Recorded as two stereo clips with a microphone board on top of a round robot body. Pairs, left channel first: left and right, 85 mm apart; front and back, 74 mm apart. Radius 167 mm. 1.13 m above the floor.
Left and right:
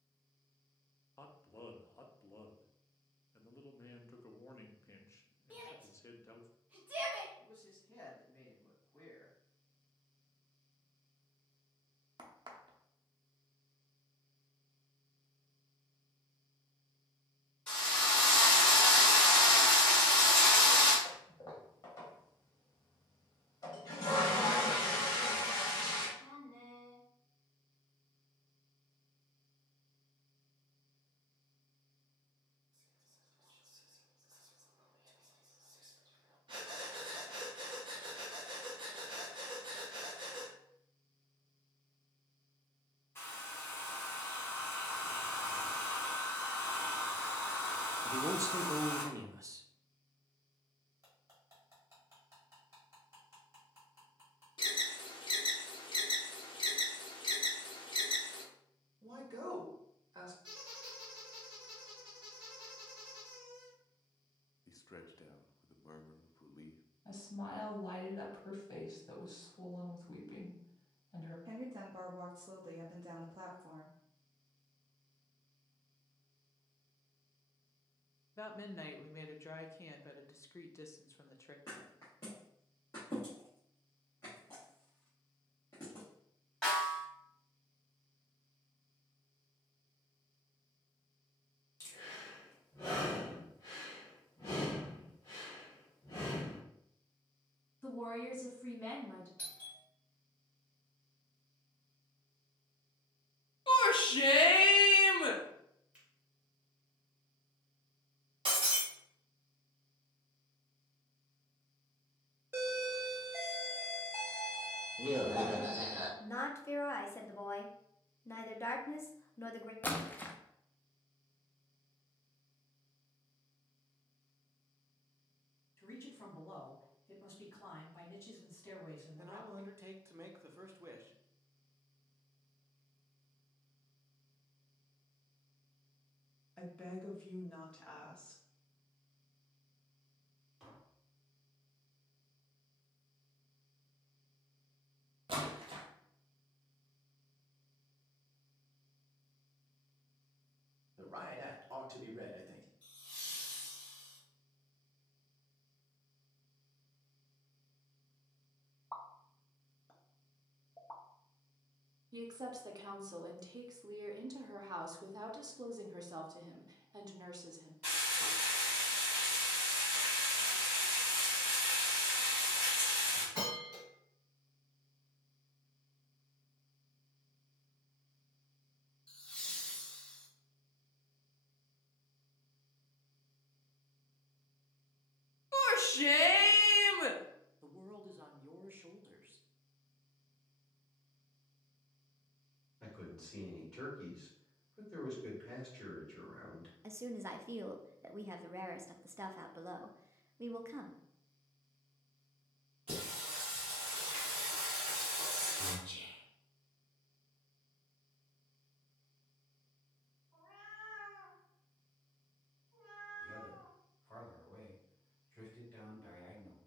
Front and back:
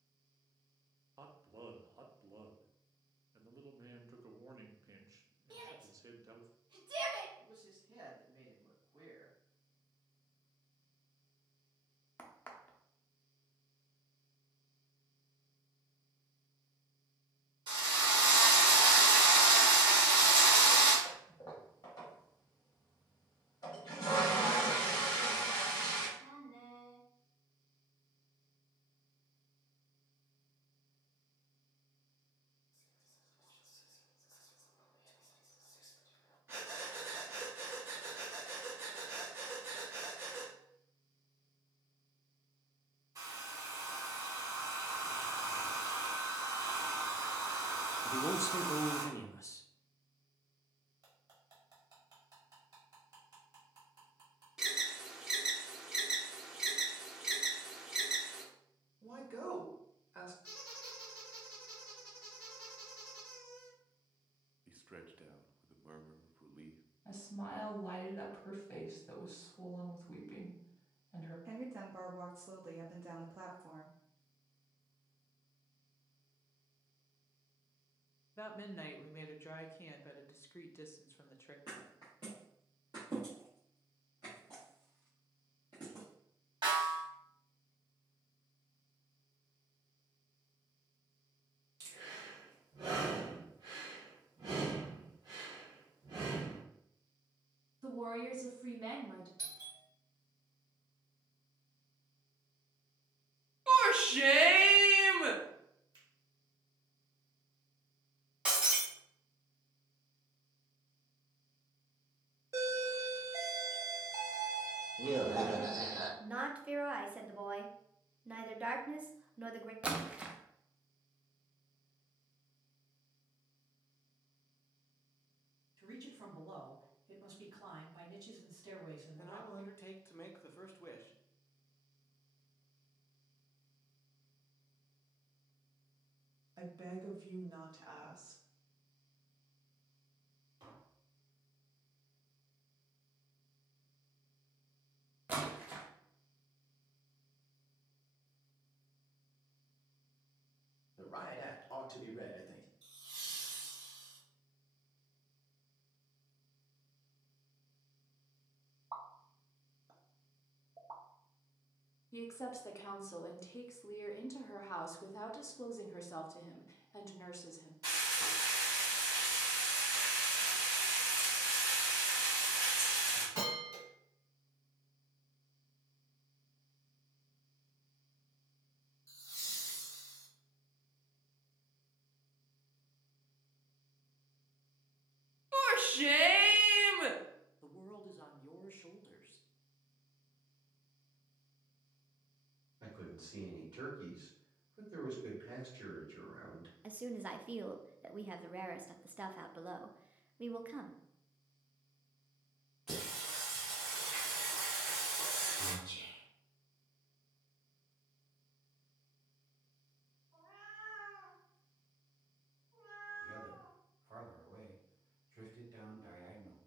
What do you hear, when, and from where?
1.2 s a man speaking: 145° left, 0.6 m
5.5 s a shout: 165° right, 1.0 m
7.4 s a man speaking: 160° left, 1.6 m
12.2 s a crack: 70° right, 0.6 m
17.7 s a drill: 165° left, 1.4 m
21.1 s a toilet flushing: 40° left, 0.6 m
26.2 s a woman speaking: 160° left, 1.2 m
32.7 s whispering: 50° right, 0.5 m
36.5 s breathing: 120° right, 0.5 m
43.1 s a hair dryer: 150° left, 1.0 m
48.0 s a man speaking: 45° right, 0.5 m
51.0 s cutlery clinking: 145° right, 1.5 m
54.6 s an alarm: 100° left, 0.7 m
59.0 s a woman speaking: 125° right, 1.0 m
60.4 s a squeak: 55° right, 0.9 m
64.7 s a man speaking: 115° left, 0.5 m
67.0 s a woman speaking: 65° left, 1.0 m
71.5 s a woman speaking: 130° right, 0.6 m
78.4 s a woman speaking: 45° left, 0.5 m
81.7 s a thud: 145° left, 0.6 m
86.6 s a snare drum: 175° left, 1.5 m
91.8 s breathing: 145° left, 0.8 m
97.8 s a woman speaking: 160° left, 1.7 m
99.4 s a doorbell: 160° left, 1.7 m
103.7 s a shout: 105° left, 0.7 m
105.9 s a finger snap: 165° right, 1.4 m
108.5 s breaking glass: 105° right, 0.5 m
112.5 s a doorbell: 145° right, 0.8 m
116.2 s a woman speaking: 120° left, 0.7 m
119.8 s a splash: 130° left, 0.6 m
125.8 s a man speaking: 150° left, 1.4 m
129.2 s a man speaking: 45° right, 0.7 m
136.6 s a woman speaking: 170° left, 1.1 m
140.6 s tapping: straight behind, 1.2 m
145.3 s a splash: 110° right, 0.6 m
151.0 s a man speaking: 40° right, 0.8 m
152.8 s laughter: 165° left, 1.5 m
158.9 s a pop: 165° left, 0.6 m
162.1 s a woman speaking: 50° right, 0.6 m
167.8 s frying: 155° right, 0.8 m
173.3 s a bell: 140° right, 1.7 m
179.1 s laughter: 15° left, 0.5 m
185.5 s a shout: 125° left, 0.6 m
187.6 s a man speaking: 40° right, 0.7 m
192.8 s a man speaking: 175° left, 1.4 m
196.8 s a woman speaking: 125° right, 0.5 m
202.9 s singing: 95° right, 0.7 m
205.8 s whispering: 155° left, 1.3 m
210.3 s a cat meowing: 165° right, 1.7 m
213.2 s a man speaking: 160° left, 1.6 m